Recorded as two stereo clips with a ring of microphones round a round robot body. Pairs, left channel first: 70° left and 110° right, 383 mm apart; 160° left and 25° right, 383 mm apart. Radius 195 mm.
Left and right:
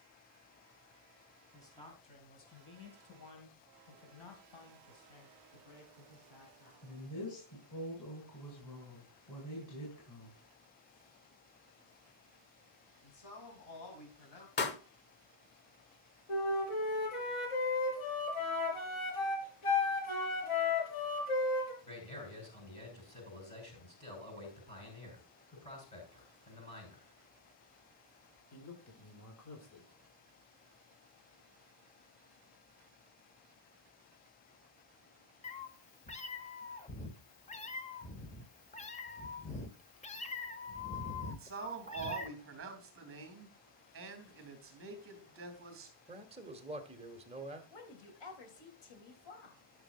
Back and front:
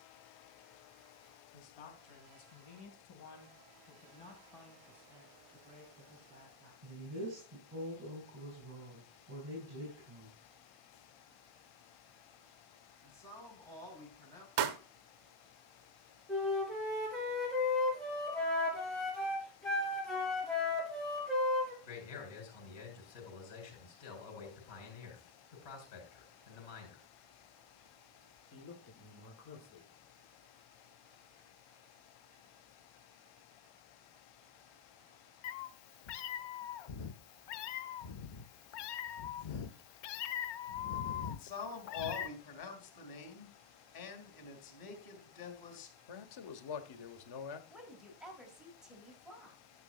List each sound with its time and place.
1.5 s a man speaking: 150° left, 4 m; by 6.7 s 40° left, 5 m
6.8 s a woman speaking: 25° left, 4.5 m
13.0 s a man speaking: 75° left, 5 m
14.6 s a pop: 5° left, 0.8 m
16.3 s a flute: 70° left, 5 m
21.8 s a man speaking: 140° left, 6 m
28.5 s a man speaking: 110° left, 2 m
35.4 s a cat meowing: 140° left, 0.9 m
41.3 s a man speaking: 170° right, 3.5 m
46.1 s a man speaking: 175° left, 1.5 m
47.7 s a woman speaking: 65° left, 3 m